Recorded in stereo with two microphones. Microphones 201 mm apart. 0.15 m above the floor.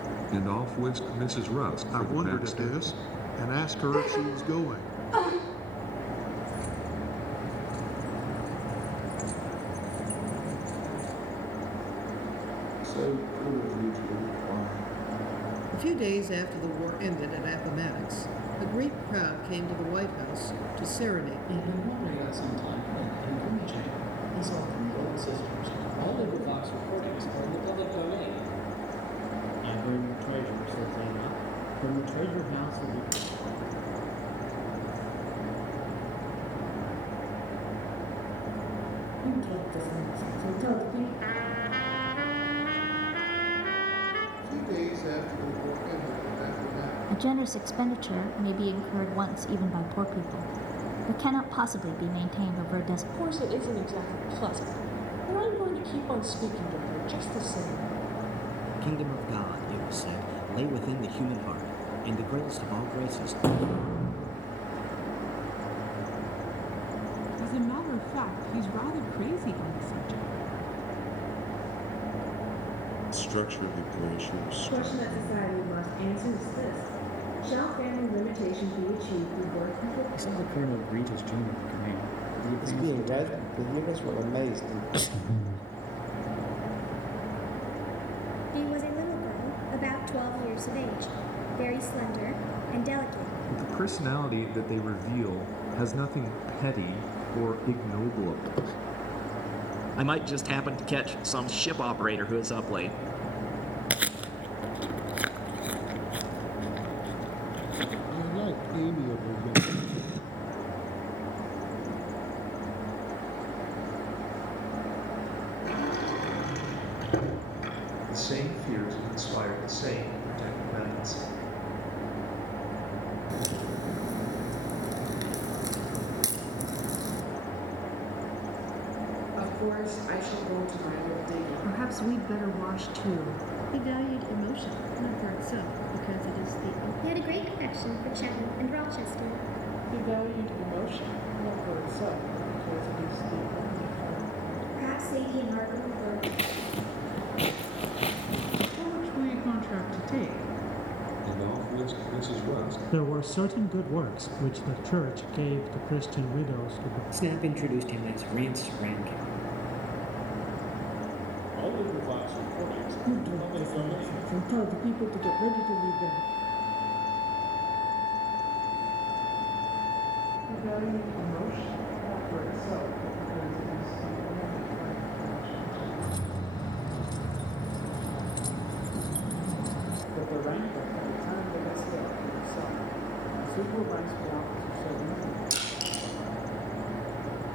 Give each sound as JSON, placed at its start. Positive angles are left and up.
{"t": 0.3, "sound": "a man speaking", "side_deg": -5, "distance_m": 1.8}
{"t": 1.9, "sound": "a man speaking", "side_deg": 20, "distance_m": 1.4}
{"t": 3.9, "sound": "a gasp", "side_deg": 5, "distance_m": 9.5}
{"t": 6.4, "sound": "keys jangling", "side_deg": -60, "distance_m": 2.0}
{"t": 12.8, "sound": "a man speaking", "side_deg": -35, "distance_m": 8.0}
{"t": 15.7, "sound": "a man speaking", "side_deg": -45, "distance_m": 1.6}
{"t": 21.5, "sound": "a man speaking", "side_deg": -40, "distance_m": 6.0}
{"t": 26.0, "sound": "a man speaking", "side_deg": 50, "distance_m": 6.0}
{"t": 29.6, "sound": "a man speaking", "side_deg": 35, "distance_m": 2.0}
{"t": 33.1, "sound": "a snare drum", "side_deg": -75, "distance_m": 4.5}
{"t": 39.2, "sound": "a woman speaking", "side_deg": -65, "distance_m": 6.5}
{"t": 41.2, "sound": "a trumpet", "side_deg": -50, "distance_m": 1.7}
{"t": 44.4, "sound": "a man speaking", "side_deg": -55, "distance_m": 5.0}
{"t": 47.1, "sound": "a woman speaking", "side_deg": -20, "distance_m": 1.1}
{"t": 53.1, "sound": "a woman speaking", "side_deg": -25, "distance_m": 4.5}
{"t": 58.8, "sound": "a man speaking", "side_deg": -30, "distance_m": 1.4}
{"t": 63.4, "sound": "an explosion", "side_deg": 10, "distance_m": 4.0}
{"t": 67.4, "sound": "a woman speaking", "side_deg": 30, "distance_m": 1.1}
{"t": 73.1, "sound": "a man speaking", "side_deg": 35, "distance_m": 1.5}
{"t": 74.6, "sound": "a woman speaking", "side_deg": 65, "distance_m": 3.0}
{"t": 80.2, "sound": "a man speaking", "side_deg": 45, "distance_m": 2.5}
{"t": 82.6, "sound": "a man speaking", "side_deg": -20, "distance_m": 3.0}
{"t": 84.9, "sound": "breathing", "side_deg": 25, "distance_m": 1.0}
{"t": 88.5, "sound": "a woman speaking", "side_deg": 45, "distance_m": 2.5}
{"t": 93.5, "sound": "a man speaking", "side_deg": 15, "distance_m": 1.2}
{"t": 98.5, "sound": "a squeak", "side_deg": 20, "distance_m": 1.2}
{"t": 100.0, "sound": "a man speaking", "side_deg": -5, "distance_m": 1.2}
{"t": 103.9, "sound": "chewing", "side_deg": -10, "distance_m": 0.8}
{"t": 108.1, "sound": "a man speaking", "side_deg": 30, "distance_m": 1.9}
{"t": 109.5, "sound": "an explosion", "side_deg": -10, "distance_m": 0.7}
{"t": 115.7, "sound": "a sliding door", "side_deg": 55, "distance_m": 7.0}
{"t": 118.1, "sound": "a man speaking", "side_deg": -80, "distance_m": 6.0}
{"t": 123.3, "sound": "a crack", "side_deg": -20, "distance_m": 2.5}
{"t": 129.4, "sound": "a woman speaking", "side_deg": -75, "distance_m": 8.0}
{"t": 131.6, "sound": "a woman speaking", "side_deg": 0, "distance_m": 1.9}
{"t": 133.7, "sound": "a woman speaking", "side_deg": 45, "distance_m": 1.5}
{"t": 137.0, "sound": "a woman speaking", "side_deg": -60, "distance_m": 3.0}
{"t": 139.9, "sound": "a woman speaking", "side_deg": -35, "distance_m": 5.5}
{"t": 144.7, "sound": "a woman speaking", "side_deg": -65, "distance_m": 10.0}
{"t": 146.2, "sound": "scissors", "side_deg": 30, "distance_m": 2.5}
{"t": 148.8, "sound": "a woman speaking", "side_deg": 0, "distance_m": 2.5}
{"t": 151.2, "sound": "a man speaking", "side_deg": -70, "distance_m": 5.0}
{"t": 152.9, "sound": "a man speaking", "side_deg": 30, "distance_m": 1.2}
{"t": 157.1, "sound": "a man speaking", "side_deg": -35, "distance_m": 3.0}
{"t": 161.6, "sound": "a man speaking", "side_deg": -35, "distance_m": 6.0}
{"t": 163.1, "sound": "a woman speaking", "side_deg": -30, "distance_m": 2.0}
{"t": 165.2, "sound": "a flute", "side_deg": 25, "distance_m": 2.5}
{"t": 170.5, "sound": "a woman speaking", "side_deg": 5, "distance_m": 7.0}
{"t": 176.0, "sound": "keys jangling", "side_deg": 20, "distance_m": 1.2}
{"t": 180.2, "sound": "a man speaking", "side_deg": 25, "distance_m": 7.0}
{"t": 185.5, "sound": "crushing", "side_deg": -45, "distance_m": 8.5}